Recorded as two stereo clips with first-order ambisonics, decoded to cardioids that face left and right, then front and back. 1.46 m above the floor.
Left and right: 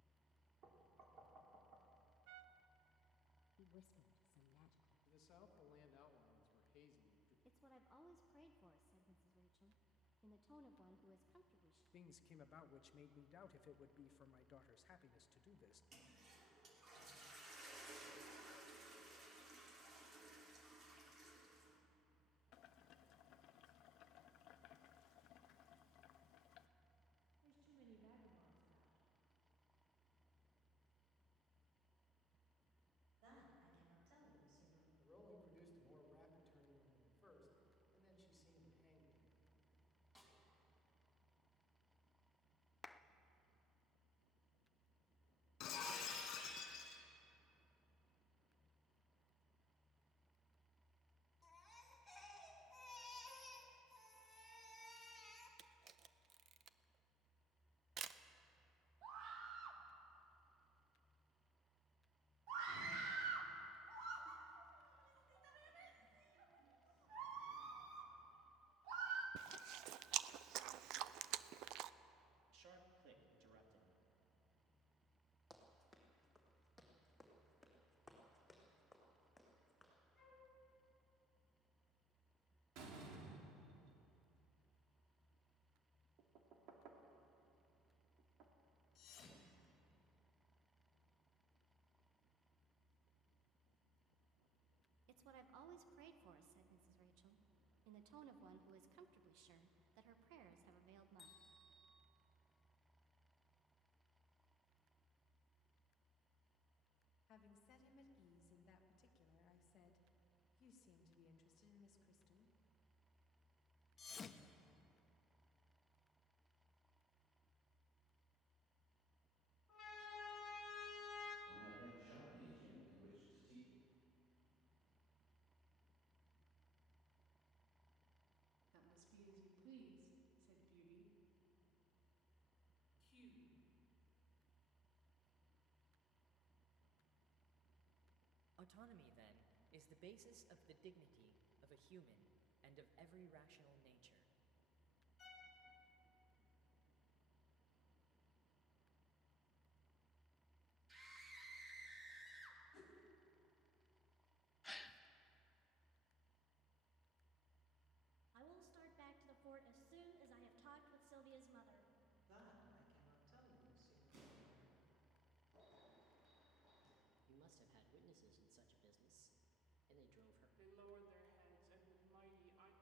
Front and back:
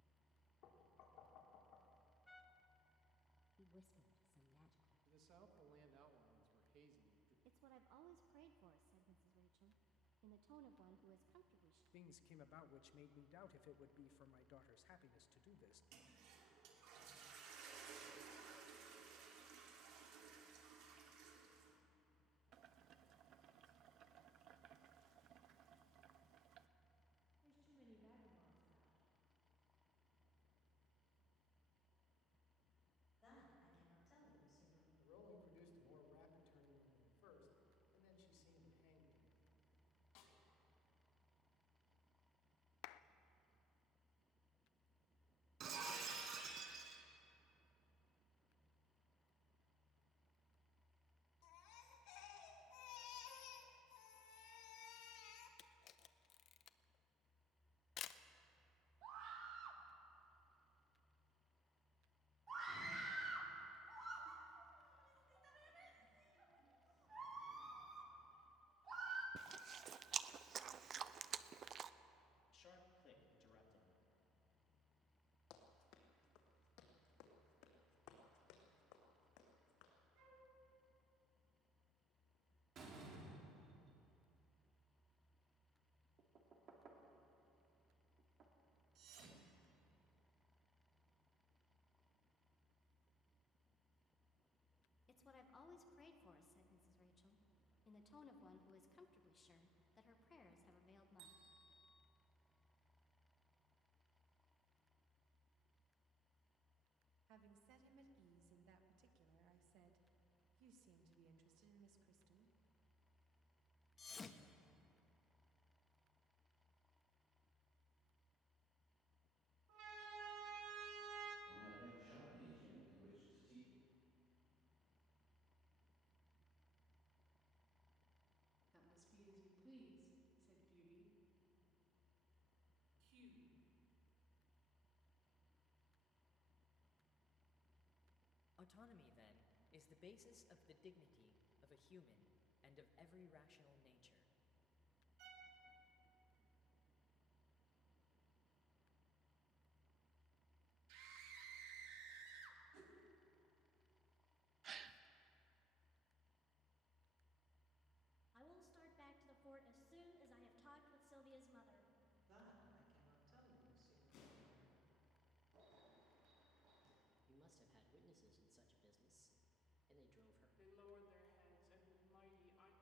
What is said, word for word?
He whispered some magical. In the south, the land outlines were hazy. It's what I've always prayed for, said Missus Rachel, in the tone of one who is comfortably sure. Things came about which made me doubt if it would be for my daughter's happiness to do this. There's too many vagabonds now. That I cannot tell you, sir. The rolling produced a more rapid turning than the first, and then she seemed hanging. It's what I've always prayed for, said Missus Rachel, in the tone of one who is comfortably sure that her prayers have availed much. Having set him at ease in that particular, I said, "You seem to be interested in Miss Kristen." That must be as you please, said Beauty. Q. Autonomy, then, is the basis of the dignity of a human and of every rational nature. I will start back to the fort as soon as I have talked with Sylvia's mother. That I cannot tell you, Sylvia. You must have had witnesses in such a business, and they drove her. They lowered their heads and with mighty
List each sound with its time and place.
0.6 s knocking: 35° right, 3 m
2.3 s a trumpet: 85° right, 0.8 m
3.6 s a woman speaking: 85° left, 0.8 m
5.0 s a man speaking: 130° left, 1.9 m
7.5 s a woman speaking: straight behind, 0.8 m
11.9 s a man speaking: 35° left, 0.9 m
15.9 s a toilet flushing: 155° right, 3 m
22.5 s boiling: 130° left, 0.7 m
27.4 s a woman speaking: 95° right, 2.5 m
33.2 s a woman speaking: 75° right, 7.5 m
35.0 s a man speaking: 10° left, 3.5 m
40.1 s a snare drum: 10° right, 3.5 m
42.8 s a clap: 5° left, 0.5 m
45.6 s breaking glass: 130° left, 3.5 m
51.4 s a baby crying: straight ahead, 2 m
55.6 s a camera shutter: 40° right, 0.6 m
59.0 s a scream: 140° right, 1.8 m
62.5 s a scream: 115° right, 3.5 m
69.3 s chewing: 120° right, 0.5 m
72.5 s a man speaking: 55° right, 3 m
75.5 s running footsteps: 15° right, 2.5 m; by 79.9 s 5° left, 4.5 m
80.2 s a flute: 165° left, 6 m
82.8 s a door slam: 120° right, 3 m
86.2 s knocking: 125° right, 2.5 m
89.0 s a thud: 140° left, 3.5 m
95.1 s a woman speaking: 75° right, 1.6 m
101.2 s a bell: 160° left, 7 m
107.3 s a woman speaking: 145° left, 1.9 m
114.0 s a thud: 50° left, 0.8 m
119.7 s a siren: 175° left, 5 m; by 121.4 s 155° left, 3.5 m
121.5 s a man speaking: 115° right, 6 m
128.7 s a woman speaking: 95° right, 3 m
133.0 s a woman speaking: 165° left, 5 m
138.6 s a man speaking: 65° right, 1.1 m
145.2 s a violin: 160° left, 4.5 m
150.9 s a scream: 170° right, 2.5 m
152.7 s a whoosh: 175° left, 3.5 m
154.6 s a gasp: 170° left, 0.7 m
158.3 s a woman speaking: 90° right, 2 m
162.3 s a woman speaking: 125° right, 6 m
164.1 s an explosion: 50° right, 6 m
165.5 s keys jangling: 145° right, 10 m
167.3 s a man speaking: 100° right, 2.0 m
170.6 s a woman speaking: 70° right, 3.5 m